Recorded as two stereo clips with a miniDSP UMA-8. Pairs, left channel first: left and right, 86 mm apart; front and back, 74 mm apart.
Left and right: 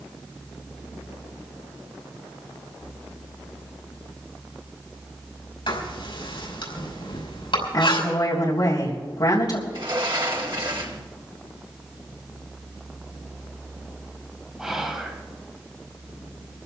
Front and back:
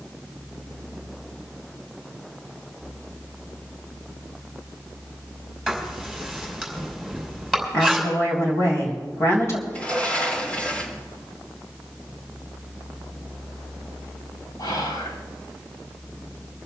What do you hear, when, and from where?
5.7 s writing: 85° left, 4.5 m
7.7 s a woman speaking: 50° left, 3.5 m
9.7 s a sliding door: 70° right, 1.9 m
14.6 s whispering: 10° right, 3.5 m